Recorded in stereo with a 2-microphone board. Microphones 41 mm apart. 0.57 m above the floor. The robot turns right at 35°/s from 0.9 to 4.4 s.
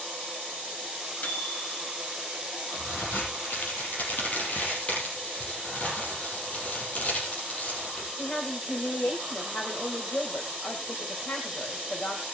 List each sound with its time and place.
1.2 s a microwave: 60° left (ahead or behind), 2.5 m; by 2.0 s 75° left (ahead or behind), 2.5 m
2.7 s a crack: 80° left, 6.5 m; by 8.1 s 40° left (ahead or behind), 6.5 m
8.2 s a woman speaking: 40° left (ahead or behind), 2.5 m